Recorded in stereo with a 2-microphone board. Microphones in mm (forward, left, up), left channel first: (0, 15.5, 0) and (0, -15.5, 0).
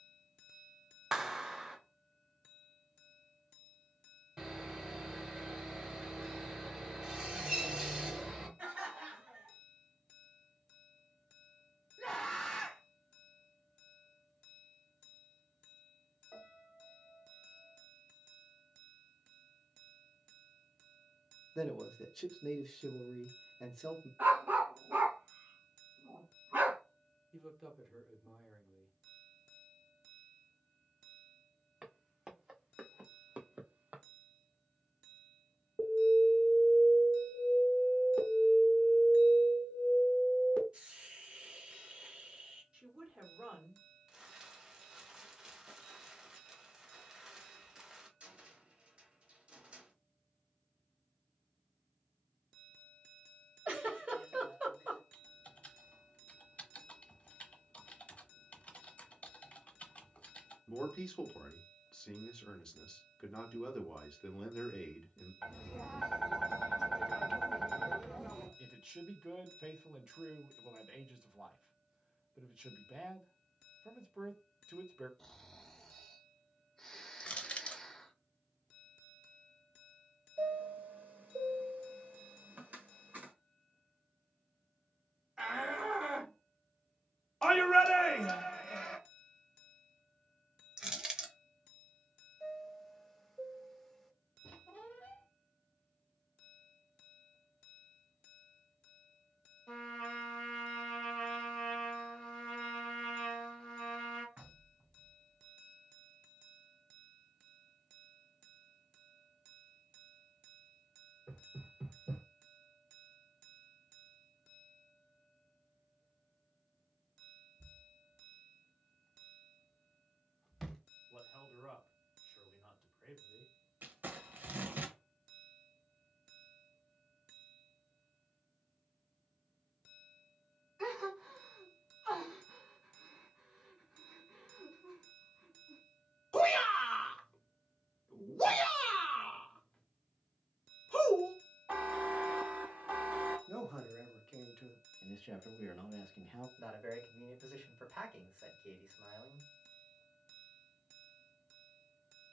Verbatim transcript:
Then it was that Chip's native chivalry and self... He looked up at her admiringly. She would have run. More peaceful party, seeing this earnestness, could not do otherwise than lend their aid in... If it should be good, faithful, and true, it will have ages of life. But if it should be bad, from its birth to its birth... Are you ready? What held her up? Surely not depravity. No hunter ever came to it. In this chapter, we are not asking how. Not a very convenient position for packing, said Katie, smiling.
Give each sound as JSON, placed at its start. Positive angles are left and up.
{"t": 1.1, "sound": "a clap", "side_deg": -15, "distance_m": 0.6}
{"t": 4.4, "sound": "sawing", "side_deg": -25, "distance_m": 1.3}
{"t": 8.6, "sound": "laughter", "side_deg": -60, "distance_m": 1.9}
{"t": 12.0, "sound": "a scream", "side_deg": 5, "distance_m": 0.7}
{"t": 16.3, "sound": "a piano", "side_deg": -25, "distance_m": 1.2}
{"t": 21.6, "sound": "a man speaking", "side_deg": 10, "distance_m": 0.7}
{"t": 24.2, "sound": "a dog barking", "side_deg": -80, "distance_m": 1.1}
{"t": 27.3, "sound": "a man speaking", "side_deg": -10, "distance_m": 1.0}
{"t": 31.8, "sound": "footsteps", "side_deg": -20, "distance_m": 1.4}
{"t": 35.8, "sound": "an alarm", "side_deg": 35, "distance_m": 0.8}
{"t": 40.7, "sound": "a hiss", "side_deg": -40, "distance_m": 0.9}
{"t": 42.7, "sound": "a woman speaking", "side_deg": -30, "distance_m": 1.7}
{"t": 44.1, "sound": "crumpling", "side_deg": -25, "distance_m": 0.9}
{"t": 48.2, "sound": "a cupboard door", "side_deg": -40, "distance_m": 1.0}
{"t": 53.6, "sound": "a giggle", "side_deg": -45, "distance_m": 1.7}
{"t": 55.1, "sound": "typing on a keyboard", "side_deg": 45, "distance_m": 0.7}
{"t": 60.7, "sound": "a man speaking", "side_deg": 20, "distance_m": 0.8}
{"t": 65.4, "sound": "tapping", "side_deg": -10, "distance_m": 1.0}
{"t": 68.6, "sound": "a man speaking", "side_deg": -30, "distance_m": 0.9}
{"t": 75.2, "sound": "snoring", "side_deg": 10, "distance_m": 0.6}
{"t": 77.2, "sound": "crushing", "side_deg": 40, "distance_m": 0.7}
{"t": 80.4, "sound": "a chime", "side_deg": -65, "distance_m": 0.9}
{"t": 85.4, "sound": "a shout", "side_deg": -20, "distance_m": 1.7}
{"t": 87.4, "sound": "a shout", "side_deg": 15, "distance_m": 0.8}
{"t": 90.8, "sound": "crushing", "side_deg": -25, "distance_m": 0.7}
{"t": 92.4, "sound": "a chime", "side_deg": 0, "distance_m": 0.5}
{"t": 94.4, "sound": "a squeak", "side_deg": 55, "distance_m": 0.8}
{"t": 99.7, "sound": "a trumpet", "side_deg": 20, "distance_m": 1.1}
{"t": 104.4, "sound": "knocking", "side_deg": -60, "distance_m": 1.9}
{"t": 111.3, "sound": "knocking", "side_deg": -40, "distance_m": 1.3}
{"t": 117.6, "sound": "a thud", "side_deg": 0, "distance_m": 0.8}
{"t": 121.1, "sound": "a man speaking", "side_deg": -20, "distance_m": 1.3}
{"t": 123.8, "sound": "crumpling", "side_deg": -75, "distance_m": 0.8}
{"t": 130.8, "sound": "a gasp", "side_deg": -15, "distance_m": 1.7}
{"t": 136.3, "sound": "a shout", "side_deg": 25, "distance_m": 1.0}
{"t": 141.7, "sound": "a buzzer", "side_deg": -55, "distance_m": 1.1}
{"t": 143.5, "sound": "a man speaking", "side_deg": -5, "distance_m": 0.9}
{"t": 145.0, "sound": "a man speaking", "side_deg": -10, "distance_m": 0.7}
{"t": 146.6, "sound": "a man speaking", "side_deg": -40, "distance_m": 1.5}